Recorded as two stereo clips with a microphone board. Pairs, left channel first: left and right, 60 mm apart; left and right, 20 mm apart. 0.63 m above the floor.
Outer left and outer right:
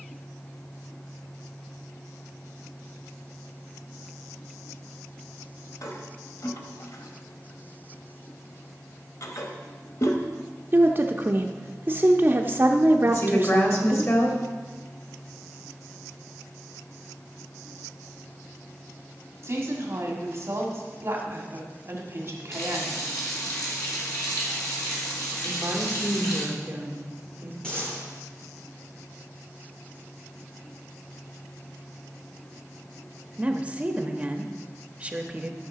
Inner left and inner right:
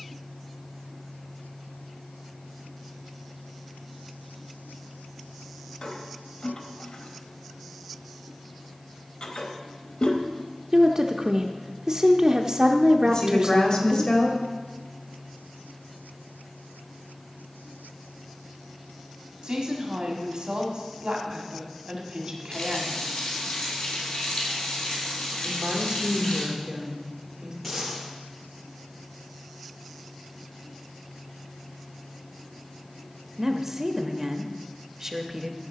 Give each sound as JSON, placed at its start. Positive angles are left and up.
{"t": 5.8, "sound": "a toilet flushing", "side_deg": 65, "distance_m": 1.0}
{"t": 10.7, "sound": "a woman speaking", "side_deg": -35, "distance_m": 0.6}
{"t": 13.0, "sound": "a woman speaking", "side_deg": 50, "distance_m": 1.8}
{"t": 19.4, "sound": "a woman speaking", "side_deg": -50, "distance_m": 1.6}
{"t": 22.5, "sound": "a running tap", "side_deg": 85, "distance_m": 3.0}
{"t": 25.4, "sound": "a woman speaking", "side_deg": -30, "distance_m": 2.0}
{"t": 27.6, "sound": "a dropped coin", "side_deg": 15, "distance_m": 4.5}
{"t": 33.4, "sound": "a woman speaking", "side_deg": -20, "distance_m": 0.7}